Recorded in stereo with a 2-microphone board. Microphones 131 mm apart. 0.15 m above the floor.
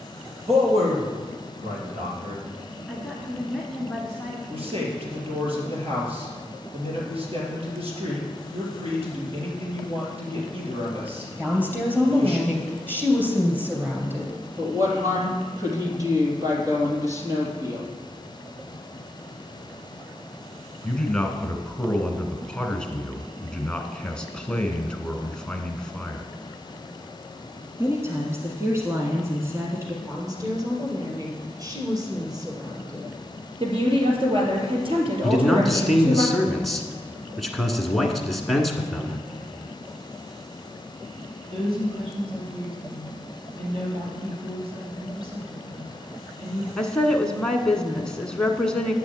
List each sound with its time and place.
0.5 s a man speaking: 65° right (ahead or behind), 4 m
2.9 s a woman speaking: centre (ahead or behind), 1.8 m
4.5 s a man speaking: 55° right (ahead or behind), 3.5 m
11.4 s a woman speaking: 15° right (ahead or behind), 2.5 m
14.6 s a woman speaking: 30° right (ahead or behind), 3.5 m
20.8 s a man speaking: 5° left (ahead or behind), 1.3 m
27.8 s a woman speaking: 25° right (ahead or behind), 1.4 m
30.0 s a woman speaking: 30° right (ahead or behind), 3 m
33.6 s a woman speaking: 50° right (ahead or behind), 3 m
35.2 s a man speaking: centre (ahead or behind), 1.5 m
41.5 s a woman speaking: 55° right (ahead or behind), 4.5 m
46.8 s a woman speaking: 5° left (ahead or behind), 1.2 m